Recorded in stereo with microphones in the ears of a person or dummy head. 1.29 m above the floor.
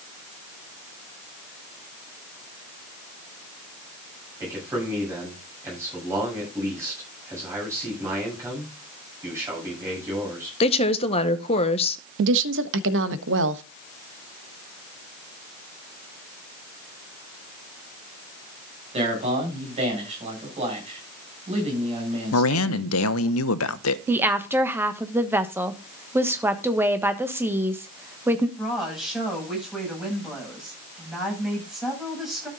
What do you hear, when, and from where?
4.4 s a man speaking: 15° right (ahead or behind), 7.5 m
10.6 s a woman speaking: 35° left (ahead or behind), 1.1 m
12.2 s a woman speaking: 65° right (ahead or behind), 1.1 m
18.9 s a man speaking: 35° right (ahead or behind), 7.5 m
22.3 s a man speaking: 75° left (ahead or behind), 0.9 m
24.1 s a woman speaking: 15° right (ahead or behind), 1.3 m
28.6 s a woman speaking: centre (ahead or behind), 8.5 m